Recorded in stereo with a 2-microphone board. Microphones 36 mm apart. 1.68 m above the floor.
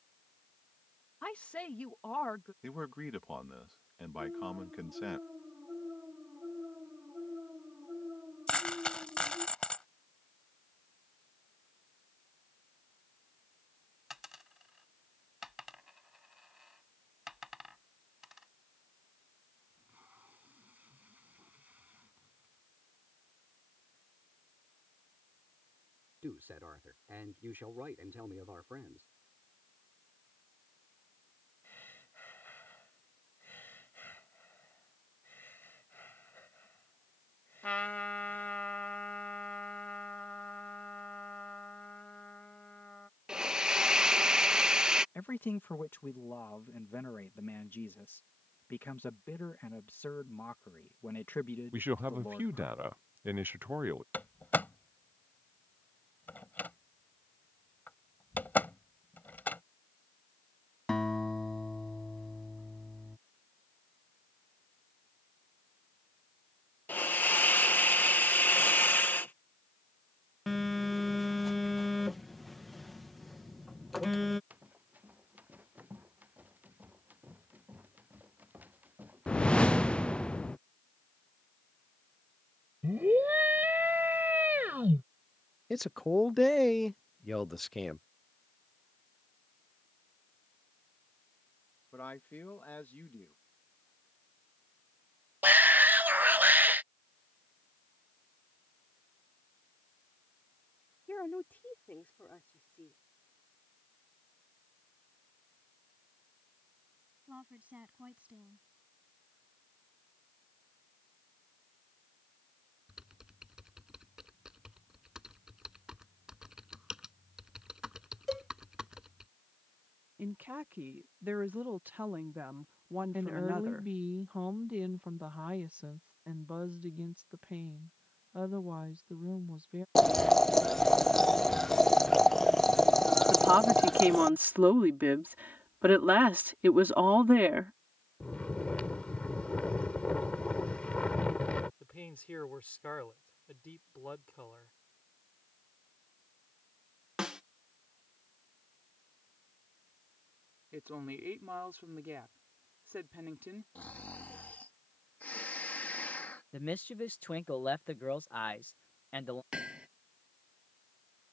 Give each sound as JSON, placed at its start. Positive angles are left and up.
{"t": 1.2, "sound": "a woman speaking", "side_deg": 45}
{"t": 2.6, "sound": "a man speaking", "side_deg": 0}
{"t": 4.2, "sound": "an alarm", "side_deg": -45}
{"t": 8.5, "sound": "a dropped coin", "side_deg": 30}
{"t": 14.1, "sound": "a dropped coin", "side_deg": -10}
{"t": 19.7, "sound": "tape being pulled", "side_deg": -55}
{"t": 26.2, "sound": "a man speaking", "side_deg": -80}
{"t": 31.6, "sound": "breathing", "side_deg": 80}
{"t": 37.6, "sound": "a trumpet", "side_deg": 35}
{"t": 43.3, "sound": "a hiss", "side_deg": -20}
{"t": 45.1, "sound": "a man speaking", "side_deg": 85}
{"t": 51.7, "sound": "a man speaking", "side_deg": -75}
{"t": 54.1, "sound": "a door slam", "side_deg": 60}
{"t": 60.9, "sound": "a guitar", "side_deg": 20}
{"t": 66.9, "sound": "a hiss", "side_deg": 70}
{"t": 70.5, "sound": "a phone buzzing", "side_deg": 5}
{"t": 74.5, "sound": "running footsteps", "side_deg": -55}
{"t": 79.3, "sound": "a whoosh", "side_deg": 35}
{"t": 82.8, "sound": "a scream", "side_deg": -60}
{"t": 85.7, "sound": "a man speaking", "side_deg": 5}
{"t": 91.9, "sound": "a man speaking", "side_deg": 60}
{"t": 95.4, "sound": "a shout", "side_deg": -65}
{"t": 101.1, "sound": "a woman speaking", "side_deg": 60}
{"t": 107.3, "sound": "a woman speaking", "side_deg": -45}
{"t": 112.9, "sound": "typing on a keyboard", "side_deg": -20}
{"t": 118.3, "sound": "a cowbell", "side_deg": 5}
{"t": 120.2, "sound": "a woman speaking", "side_deg": -60}
{"t": 123.1, "sound": "a woman speaking", "side_deg": -40}
{"t": 129.9, "sound": "boiling", "side_deg": 15}
{"t": 133.3, "sound": "a woman speaking", "side_deg": -65}
{"t": 138.2, "sound": "snoring", "side_deg": 40}
{"t": 141.8, "sound": "a man speaking", "side_deg": 50}
{"t": 147.2, "sound": "a snare drum", "side_deg": -20}
{"t": 150.7, "sound": "a woman speaking", "side_deg": -80}
{"t": 153.8, "sound": "snoring", "side_deg": 60}
{"t": 156.5, "sound": "a man speaking", "side_deg": 60}
{"t": 159.5, "sound": "hammering", "side_deg": -30}